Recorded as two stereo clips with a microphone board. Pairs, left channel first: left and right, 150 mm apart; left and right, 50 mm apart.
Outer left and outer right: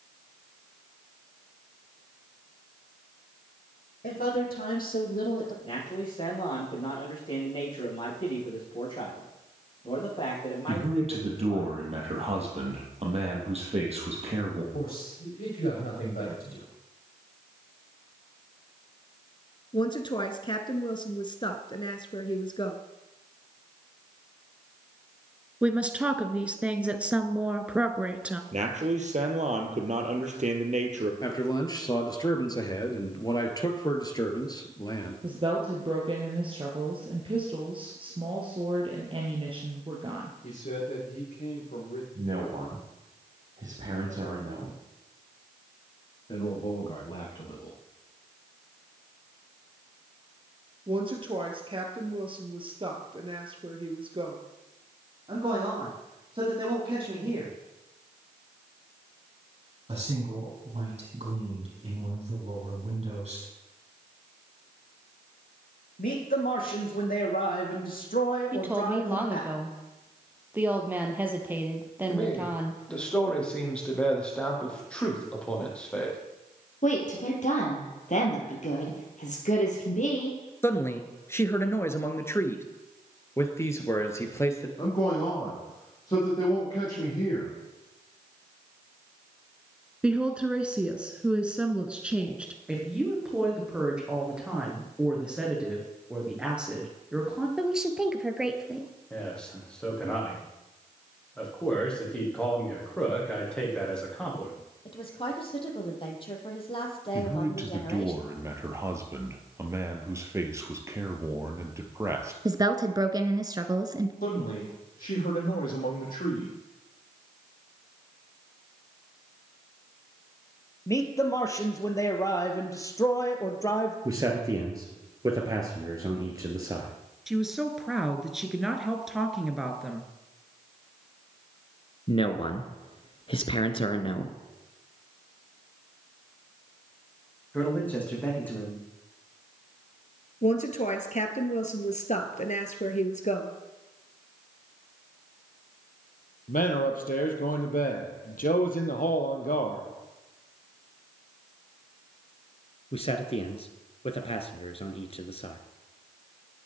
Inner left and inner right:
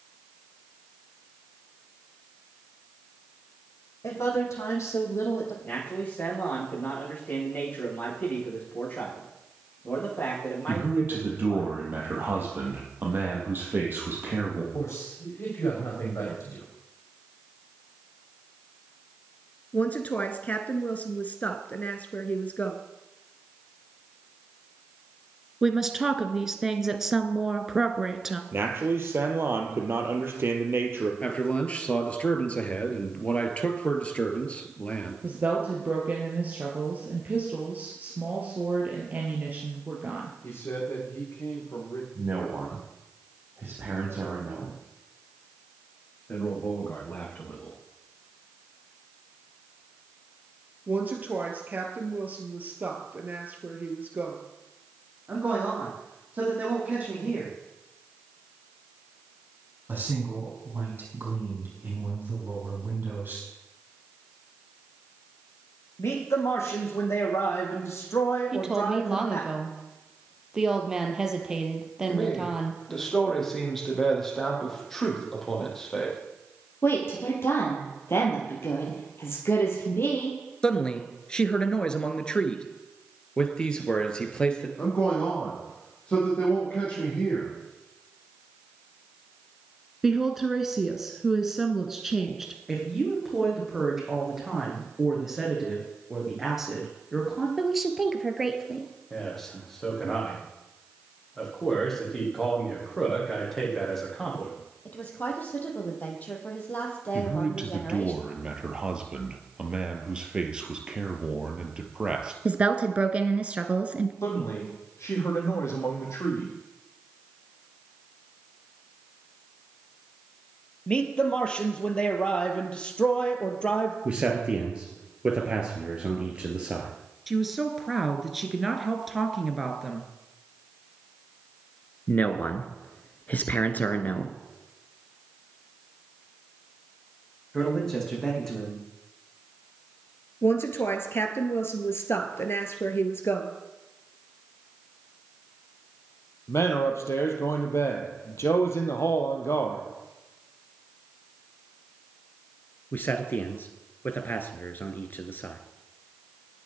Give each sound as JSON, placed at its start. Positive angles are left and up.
{"t": 4.0, "sound": "a woman speaking", "side_deg": 75, "distance_m": 6.0}
{"t": 5.6, "sound": "a man speaking", "side_deg": 35, "distance_m": 8.5}
{"t": 10.7, "sound": "a man speaking", "side_deg": -45, "distance_m": 3.5}
{"t": 14.7, "sound": "a man speaking", "side_deg": 75, "distance_m": 6.0}
{"t": 19.7, "sound": "a woman speaking", "side_deg": 30, "distance_m": 1.3}
{"t": 25.6, "sound": "a woman speaking", "side_deg": -10, "distance_m": 1.3}
{"t": 28.5, "sound": "a man speaking", "side_deg": -50, "distance_m": 2.5}
{"t": 31.2, "sound": "a man speaking", "side_deg": 25, "distance_m": 2.0}
{"t": 35.2, "sound": "a woman speaking", "side_deg": -35, "distance_m": 2.5}
{"t": 40.4, "sound": "a man speaking", "side_deg": 55, "distance_m": 7.0}
{"t": 42.1, "sound": "a man speaking", "side_deg": -50, "distance_m": 4.5}
{"t": 46.3, "sound": "a man speaking", "side_deg": 35, "distance_m": 8.0}
{"t": 50.9, "sound": "a woman speaking", "side_deg": -35, "distance_m": 3.0}
{"t": 55.3, "sound": "a man speaking", "side_deg": -35, "distance_m": 5.5}
{"t": 59.9, "sound": "a man speaking", "side_deg": -45, "distance_m": 5.5}
{"t": 66.0, "sound": "a man speaking", "side_deg": 70, "distance_m": 6.0}
{"t": 68.5, "sound": "a woman speaking", "side_deg": -15, "distance_m": 2.5}
{"t": 72.1, "sound": "a man speaking", "side_deg": 5, "distance_m": 5.0}
{"t": 76.8, "sound": "a woman speaking", "side_deg": 55, "distance_m": 3.5}
{"t": 80.6, "sound": "a man speaking", "side_deg": 15, "distance_m": 1.5}
{"t": 83.4, "sound": "a man speaking", "side_deg": 20, "distance_m": 2.0}
{"t": 84.8, "sound": "a man speaking", "side_deg": 25, "distance_m": 5.0}
{"t": 90.0, "sound": "a woman speaking", "side_deg": -10, "distance_m": 1.2}
{"t": 92.7, "sound": "a woman speaking", "side_deg": -5, "distance_m": 6.5}
{"t": 97.6, "sound": "a woman speaking", "side_deg": -5, "distance_m": 1.8}
{"t": 99.1, "sound": "a man speaking", "side_deg": 5, "distance_m": 6.0}
{"t": 104.8, "sound": "a woman speaking", "side_deg": 35, "distance_m": 4.0}
{"t": 107.1, "sound": "a man speaking", "side_deg": -20, "distance_m": 2.0}
{"t": 112.5, "sound": "a woman speaking", "side_deg": -25, "distance_m": 1.2}
{"t": 114.2, "sound": "a man speaking", "side_deg": 70, "distance_m": 5.5}
{"t": 120.9, "sound": "a man speaking", "side_deg": 20, "distance_m": 2.5}
{"t": 124.0, "sound": "a man speaking", "side_deg": -25, "distance_m": 2.0}
{"t": 127.3, "sound": "a woman speaking", "side_deg": -5, "distance_m": 1.7}
{"t": 132.1, "sound": "a man speaking", "side_deg": 35, "distance_m": 1.4}
{"t": 137.5, "sound": "a man speaking", "side_deg": 10, "distance_m": 6.5}
{"t": 140.4, "sound": "a woman speaking", "side_deg": 55, "distance_m": 2.0}
{"t": 146.5, "sound": "a man speaking", "side_deg": 65, "distance_m": 2.5}
{"t": 152.9, "sound": "a man speaking", "side_deg": 40, "distance_m": 1.8}